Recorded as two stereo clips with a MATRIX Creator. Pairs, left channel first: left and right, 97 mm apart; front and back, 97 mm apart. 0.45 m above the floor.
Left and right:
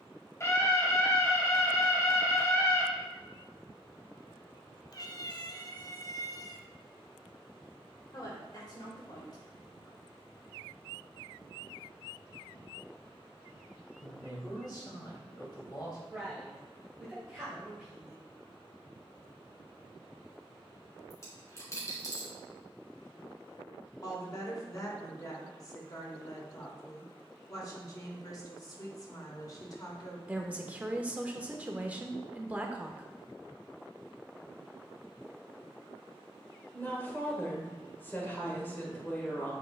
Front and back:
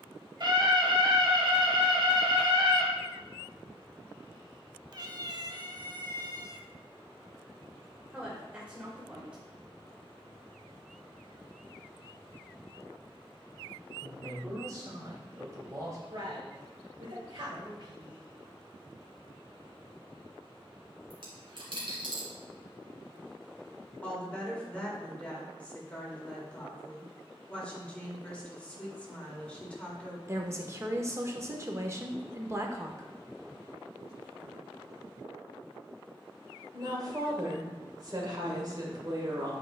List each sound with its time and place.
0.4 s a scream: 145° left, 2 m
4.9 s a cat meowing: 135° left, 0.5 m
8.1 s a woman speaking: 105° left, 1.7 m
14.0 s a man speaking: 130° left, 2.5 m
16.1 s a man speaking: 170° right, 1.7 m
21.1 s a dropped coin: 150° left, 2.5 m
24.0 s a woman speaking: 70° left, 1.8 m
30.3 s a woman speaking: 155° right, 0.8 m
36.7 s a woman speaking: 155° left, 1.8 m